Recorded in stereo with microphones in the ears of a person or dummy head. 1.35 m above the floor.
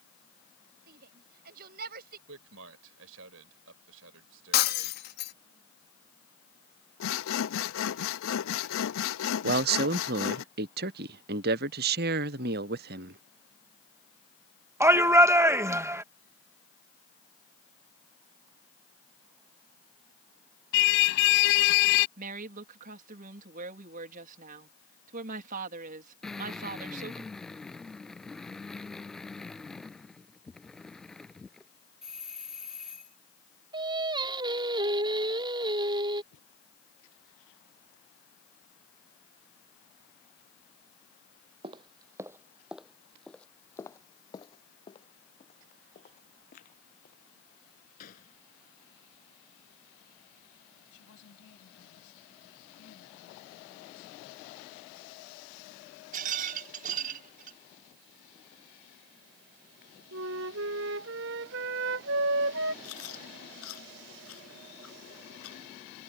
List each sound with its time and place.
0.9 s a shout: 50° right (ahead or behind)
2.3 s a man speaking: 70° right (ahead or behind)
4.5 s breaking glass: 50° left (ahead or behind)
7.0 s sawing: 70° left (ahead or behind)
9.4 s a man speaking: 55° right (ahead or behind)
14.8 s a shout: 15° right (ahead or behind)
20.7 s a car horn: 65° left (ahead or behind)
22.2 s a woman speaking: 40° right (ahead or behind)
26.2 s a drill: 5° left (ahead or behind)
32.0 s a doorbell: centre (ahead or behind)
33.7 s singing: 25° right (ahead or behind)
36.3 s a thud: 70° left (ahead or behind)
41.6 s footsteps: 25° right (ahead or behind); by 47.1 s 45° left (ahead or behind)
48.0 s a gunshot: 50° left (ahead or behind)
50.9 s a woman speaking: 75° left (ahead or behind)
56.1 s a rattle: 45° right (ahead or behind)
60.1 s a flute: 60° right (ahead or behind)
62.8 s chewing: 80° left